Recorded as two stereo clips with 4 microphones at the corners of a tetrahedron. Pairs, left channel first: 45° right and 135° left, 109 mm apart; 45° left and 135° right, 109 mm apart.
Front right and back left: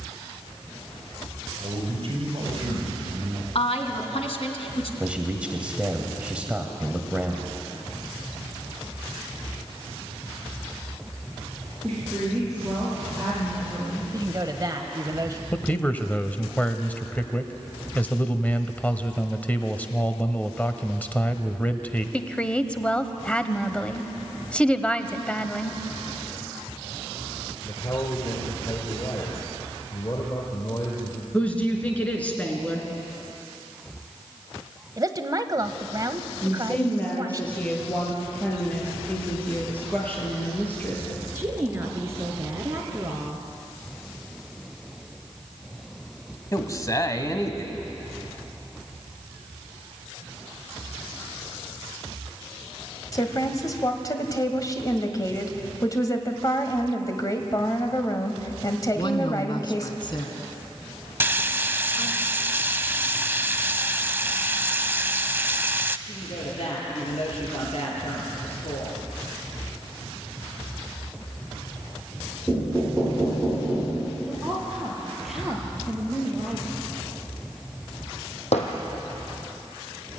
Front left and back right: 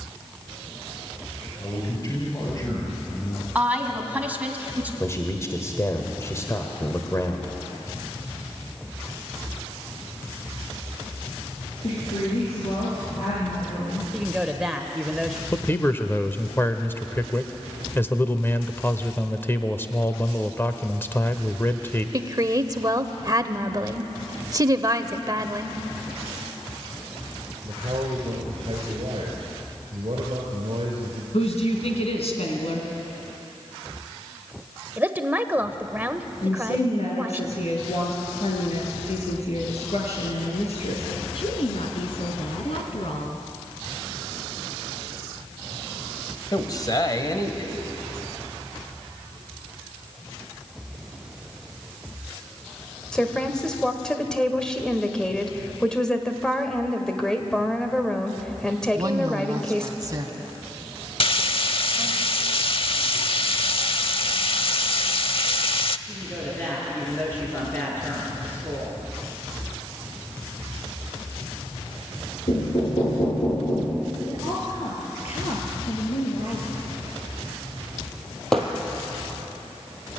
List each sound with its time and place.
1.6 s a man speaking: 100° left, 7.5 m
3.5 s a woman speaking: 60° right, 2.5 m
5.0 s a man speaking: 70° left, 1.6 m
11.8 s a woman speaking: 50° left, 9 m
14.1 s a woman speaking: 145° left, 1.4 m
15.5 s a man speaking: 10° left, 1.1 m
22.1 s a woman speaking: 115° right, 1.1 m
27.6 s a man speaking: 95° right, 5 m
31.3 s a woman speaking: 30° left, 3.5 m
35.0 s a woman speaking: 160° left, 1.2 m
36.4 s a woman speaking: 30° left, 6 m
41.4 s a woman speaking: 70° left, 3.5 m
46.5 s a man speaking: 5° left, 1.9 m
53.1 s a woman speaking: 30° right, 1.6 m
59.0 s a woman speaking: 80° right, 2 m
61.2 s frying: 70° left, 0.6 m
66.1 s a woman speaking: 25° right, 6.5 m
72.5 s knocking: 45° left, 10 m
74.3 s a woman speaking: 50° left, 6 m
78.5 s hammering: 40° right, 3.5 m